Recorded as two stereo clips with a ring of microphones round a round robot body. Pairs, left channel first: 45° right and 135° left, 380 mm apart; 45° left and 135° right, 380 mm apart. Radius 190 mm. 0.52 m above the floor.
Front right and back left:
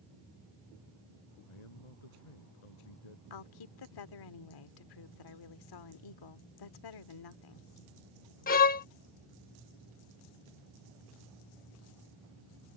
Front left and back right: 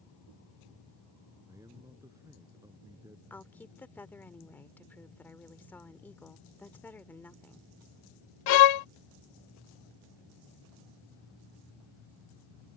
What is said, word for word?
I'll keep the feather anyway to prove that I really saw an eagle. That's better than nothing.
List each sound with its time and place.
1.5 s a man speaking: 55° right
3.3 s a woman speaking: 40° right
8.5 s a violin: 20° left